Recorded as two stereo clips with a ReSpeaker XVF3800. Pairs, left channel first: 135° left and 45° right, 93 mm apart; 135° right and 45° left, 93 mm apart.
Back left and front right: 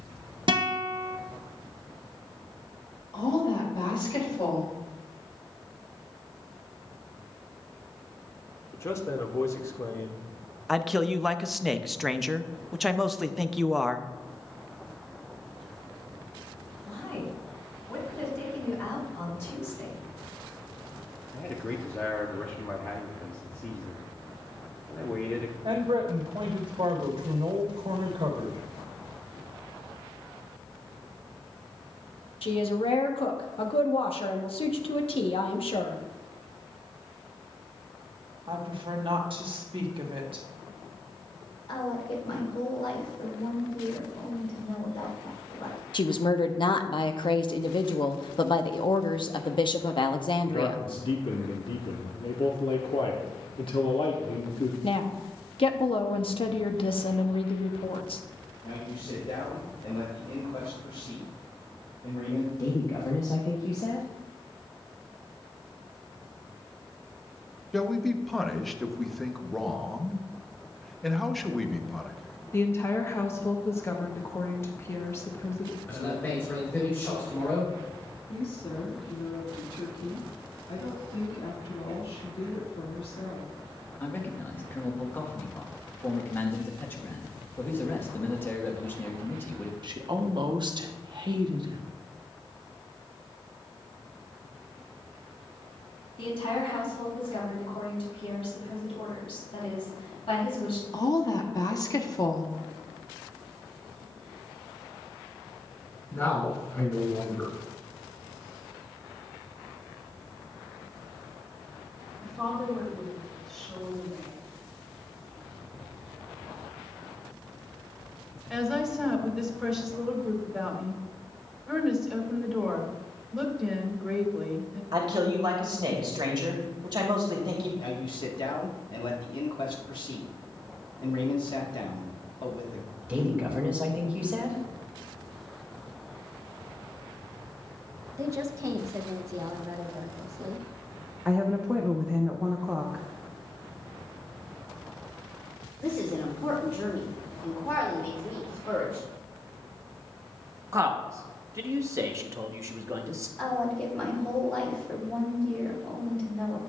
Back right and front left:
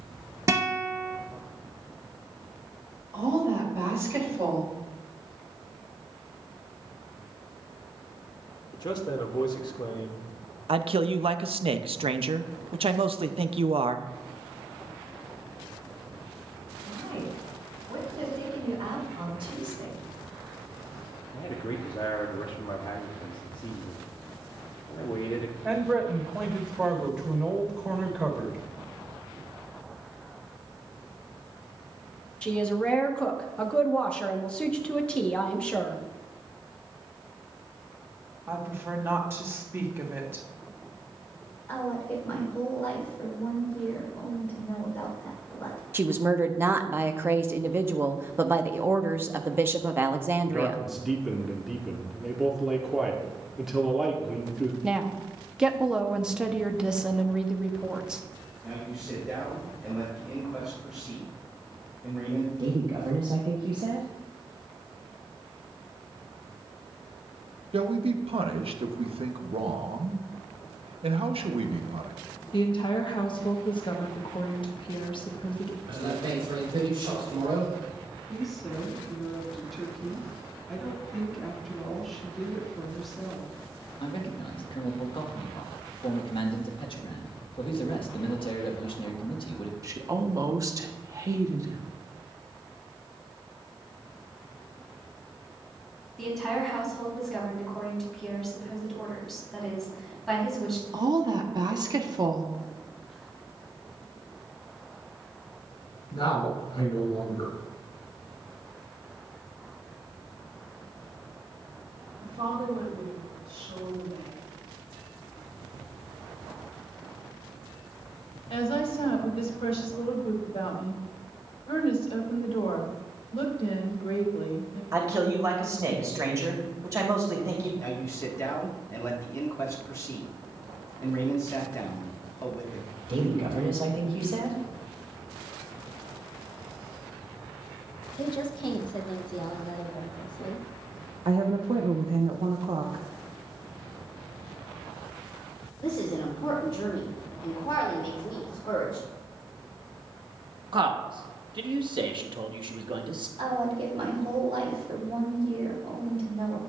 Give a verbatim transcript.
All that basketful. Just then a voice exclaimed, "I'd kill you like a snake, stranger, which I mostly think you are." Why? What could have taken you out on Tuesday? I had a great desire to rush into my hiding place and seize it. I waited. And Breton pointed Fargo to an old corner cupboard. She is a rare cook, a good washer, and will suit you to a T, I am sure. I prefer not to speak of it. I would give my whole life for one year only to know about that blood. She was murdered not by a crazed individual, but by the orders of the Bishop of Alexandria. Darkness deepened and deepened, and they both lay quiet until a light gleamed through. Now, get below and study your discern and read the reports. Now you sit down and let the inquest proceed. And dating governess, I think you said? Shall we be punished if we think wrong? And how shall we be punished? The entire household was governed according to Pierre supposed. Doesn't that pay for any fitting shots tomorrow? Please, sir, you were up to Turkey. I don't think, after all, she did it for herself. I recognize Colonel Volkovnikov, former commandant of Petrograd. For his arrest, the Military Revolutionary Committee would have... She almost hated him. The entire household was governed according to Pierre's supposed orders, that is, by his wish. All that basketful. Now I no longer. The father would show the way. As I sat with this precious little group about me, Ernest opened the door, looked in gravely. I'd kill you like a snake, stranger, which I mostly think you... Now you sit down and let the inquest proceed. And Raymond sat down, but with the... Daily governess, I think you said? They just came, said Nancy Allen rather breathlessly. I have an appointment with him at one o'clock. This is an important journey, and quarreling makes me discouraged. Collins, did you say she told you she was going to... I would give my whole life for one year only to know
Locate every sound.
0.5 s a guitar: 15° right, 0.7 m
3.1 s a woman speaking: 105° left, 3 m
8.7 s a man speaking: 170° right, 1.2 m
10.7 s a man speaking: 45° left, 0.5 m
16.8 s a woman speaking: 70° left, 4 m
21.3 s a man speaking: 155° right, 0.8 m
25.6 s a man speaking: 30° right, 2.5 m
32.4 s a woman speaking: 145° left, 1.2 m
38.5 s a woman speaking: 20° right, 1.4 m
41.7 s a woman speaking: 155° left, 3.5 m
45.9 s a woman speaking: 110° left, 0.7 m
50.5 s a man speaking: 130° left, 0.9 m
54.8 s a woman speaking: 125° left, 0.8 m
58.6 s a man speaking: 130° left, 2.5 m
62.5 s a woman speaking: 85° left, 1.0 m
67.7 s a man speaking: 45° left, 0.9 m
72.5 s a woman speaking: 165° right, 1.0 m
75.9 s a man speaking: 65° left, 4 m
78.3 s a woman speaking: 135° left, 2 m
84.0 s a man speaking: 160° right, 1.4 m
89.8 s a woman speaking: 10° right, 1.0 m
96.2 s a woman speaking: 140° left, 3.5 m
100.9 s a woman speaking: 90° left, 1.0 m
106.1 s a man speaking: 160° right, 4.5 m
112.2 s a woman speaking: 50° left, 3 m
118.5 s a woman speaking: 130° right, 1.9 m
124.9 s a man speaking: 10° right, 2.5 m
127.8 s a man speaking: 165° left, 1.6 m
133.0 s a woman speaking: 30° left, 2.5 m
138.2 s a woman speaking: 100° right, 0.9 m
141.2 s a woman speaking: 30° left, 0.6 m
145.8 s a woman speaking: 170° right, 1.5 m
150.7 s a man speaking: 15° left, 1.0 m
153.4 s a woman speaking: 60° left, 3.5 m